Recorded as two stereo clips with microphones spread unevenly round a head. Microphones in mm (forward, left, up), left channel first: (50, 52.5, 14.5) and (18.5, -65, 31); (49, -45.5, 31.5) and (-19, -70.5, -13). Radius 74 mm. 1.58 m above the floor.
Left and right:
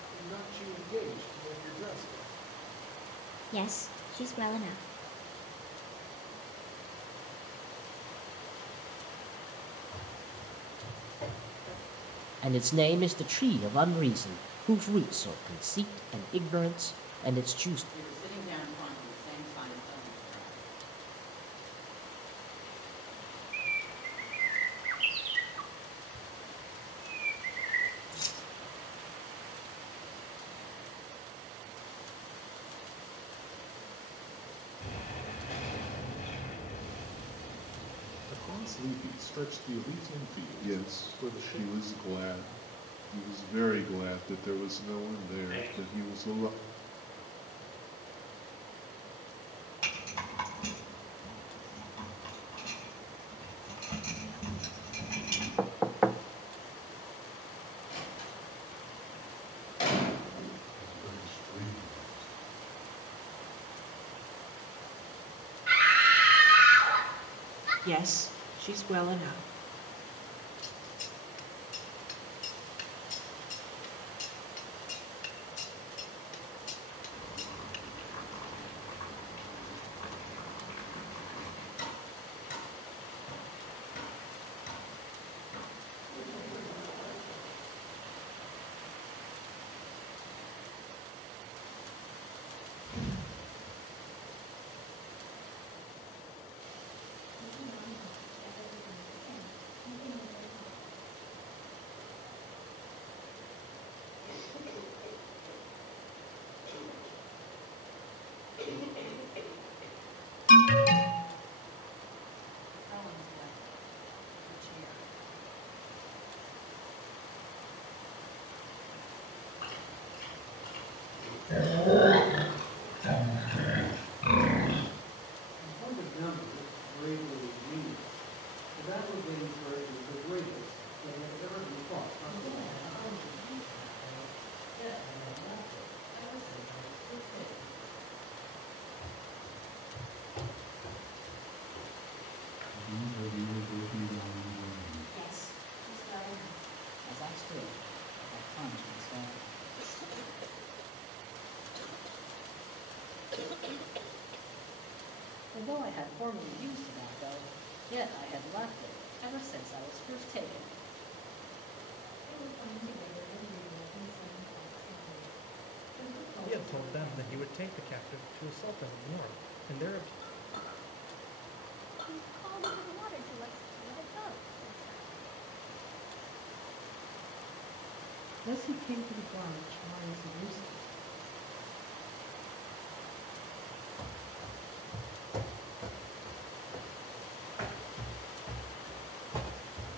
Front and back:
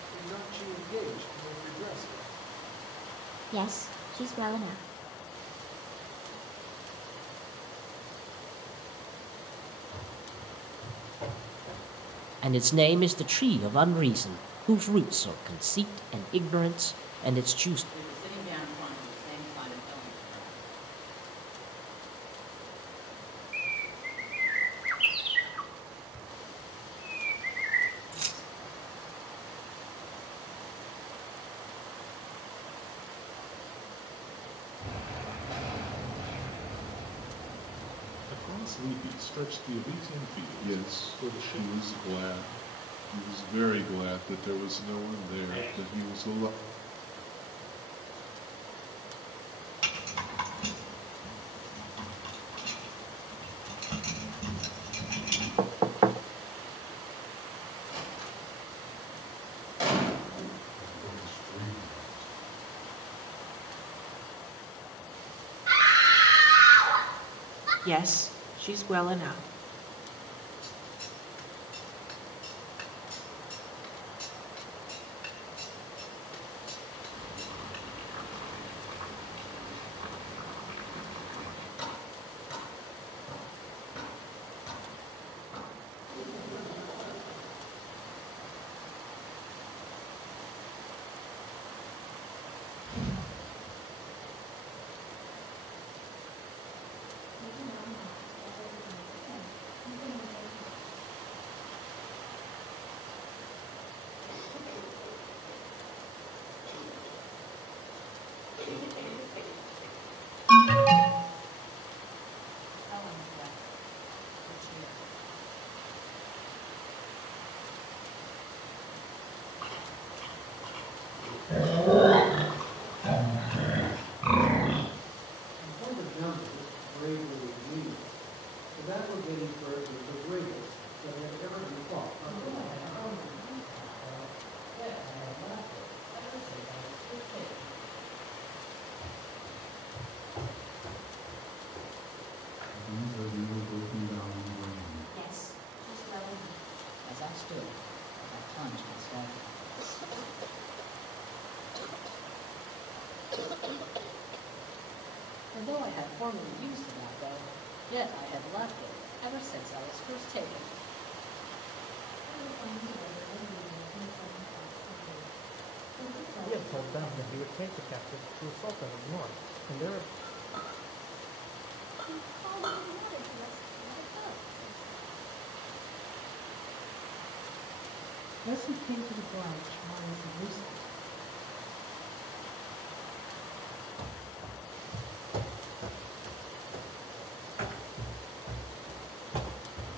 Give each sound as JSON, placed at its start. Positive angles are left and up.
{"t": 0.1, "sound": "a man speaking", "azimuth_deg": -165, "distance_m": 5.0}
{"t": 3.5, "sound": "a woman speaking", "azimuth_deg": 125, "distance_m": 0.9}
{"t": 9.9, "sound": "running footsteps", "azimuth_deg": 140, "distance_m": 8.0}
{"t": 12.4, "sound": "a man speaking", "azimuth_deg": -150, "distance_m": 0.7}
{"t": 17.9, "sound": "a woman speaking", "azimuth_deg": 140, "distance_m": 5.5}
{"t": 23.5, "sound": "a bird", "azimuth_deg": -85, "distance_m": 1.7}
{"t": 28.1, "sound": "keys jangling", "azimuth_deg": 145, "distance_m": 1.1}
{"t": 34.8, "sound": "an explosion", "azimuth_deg": 120, "distance_m": 2.5}
{"t": 38.3, "sound": "a man speaking", "azimuth_deg": -175, "distance_m": 2.5}
{"t": 40.6, "sound": "a man speaking", "azimuth_deg": -175, "distance_m": 2.0}
{"t": 45.5, "sound": "a man speaking", "azimuth_deg": 100, "distance_m": 6.0}
{"t": 49.8, "sound": "a rattle", "azimuth_deg": -160, "distance_m": 4.5}
{"t": 55.6, "sound": "knocking", "azimuth_deg": -155, "distance_m": 0.5}
{"t": 57.9, "sound": "a door slam", "azimuth_deg": 135, "distance_m": 8.0}
{"t": 60.8, "sound": "a man speaking", "azimuth_deg": 170, "distance_m": 7.0}
{"t": 65.7, "sound": "a scream", "azimuth_deg": -125, "distance_m": 5.5}
{"t": 67.8, "sound": "a woman speaking", "azimuth_deg": -85, "distance_m": 1.8}
{"t": 70.6, "sound": "scissors", "azimuth_deg": 105, "distance_m": 2.0}
{"t": 77.1, "sound": "boiling", "azimuth_deg": 145, "distance_m": 5.0}
{"t": 81.8, "sound": "tapping", "azimuth_deg": 110, "distance_m": 7.0}
{"t": 86.0, "sound": "laughter", "azimuth_deg": 155, "distance_m": 6.0}
{"t": 92.8, "sound": "a thud", "azimuth_deg": 145, "distance_m": 7.5}
{"t": 97.4, "sound": "a woman speaking", "azimuth_deg": 135, "distance_m": 8.0}
{"t": 104.2, "sound": "a cough", "azimuth_deg": 145, "distance_m": 9.0}
{"t": 110.5, "sound": "an alarm", "azimuth_deg": 100, "distance_m": 5.0}
{"t": 112.7, "sound": "a woman speaking", "azimuth_deg": -120, "distance_m": 5.5}
{"t": 119.6, "sound": "chewing", "azimuth_deg": 100, "distance_m": 6.0}
{"t": 125.6, "sound": "a man speaking", "azimuth_deg": 145, "distance_m": 5.5}
{"t": 132.3, "sound": "a man speaking", "azimuth_deg": 110, "distance_m": 9.0}
{"t": 139.0, "sound": "running footsteps", "azimuth_deg": 130, "distance_m": 5.5}
{"t": 142.7, "sound": "a man speaking", "azimuth_deg": 115, "distance_m": 7.5}
{"t": 145.1, "sound": "a woman speaking", "azimuth_deg": 150, "distance_m": 9.0}
{"t": 147.1, "sound": "a man speaking", "azimuth_deg": -170, "distance_m": 3.5}
{"t": 149.8, "sound": "a cough", "azimuth_deg": -120, "distance_m": 2.0}
{"t": 155.5, "sound": "a man speaking", "azimuth_deg": -150, "distance_m": 3.5}
{"t": 162.3, "sound": "a woman speaking", "azimuth_deg": 130, "distance_m": 8.0}
{"t": 166.4, "sound": "a man speaking", "azimuth_deg": 90, "distance_m": 1.4}
{"t": 170.2, "sound": "a clink", "azimuth_deg": 130, "distance_m": 5.0}
{"t": 172.1, "sound": "a woman speaking", "azimuth_deg": 175, "distance_m": 1.2}
{"t": 178.4, "sound": "a woman speaking", "azimuth_deg": -140, "distance_m": 2.5}
{"t": 184.0, "sound": "running footsteps", "azimuth_deg": -150, "distance_m": 2.5}